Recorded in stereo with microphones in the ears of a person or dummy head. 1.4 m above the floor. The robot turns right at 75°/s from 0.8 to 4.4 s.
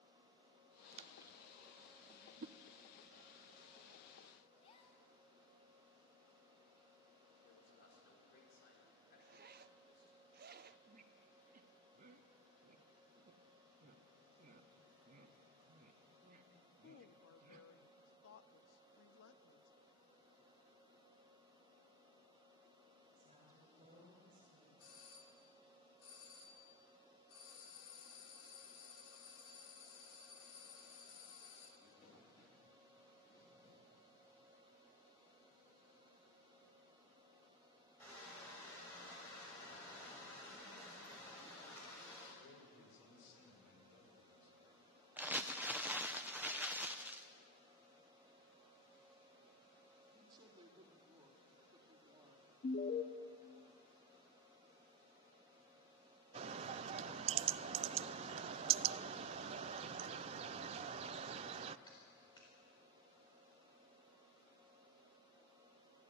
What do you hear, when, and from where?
0.9 s a splash: 45° right (ahead or behind), 0.8 m; by 1.9 s 25° left (ahead or behind), 0.8 m
2.4 s a whoosh: 50° right (ahead or behind), 0.5 m; by 2.5 s 40° right (ahead or behind), 0.5 m
4.5 s a gasp: 30° left (ahead or behind), 1.8 m
7.4 s a man speaking: 55° left (ahead or behind), 5.5 m
9.2 s a zipper: 45° right (ahead or behind), 0.5 m
10.9 s a squeak: 45° right (ahead or behind), 1.4 m
16.8 s a woman speaking: 75° left (ahead or behind), 0.8 m
23.2 s a woman speaking: 40° right (ahead or behind), 6 m
24.8 s a doorbell: 75° left (ahead or behind), 4.5 m
31.8 s a drawer: 25° left (ahead or behind), 9.5 m
38.0 s crushing: 15° left (ahead or behind), 8.5 m
42.4 s a man speaking: 60° left (ahead or behind), 5.5 m
45.2 s crumpling: 5° right (ahead or behind), 0.7 m
50.1 s a woman speaking: 25° right (ahead or behind), 2.5 m
52.6 s an alarm: 40° left (ahead or behind), 1.1 m
56.4 s a bird: 35° right (ahead or behind), 0.6 m
61.9 s a clap: 25° left (ahead or behind), 4.5 m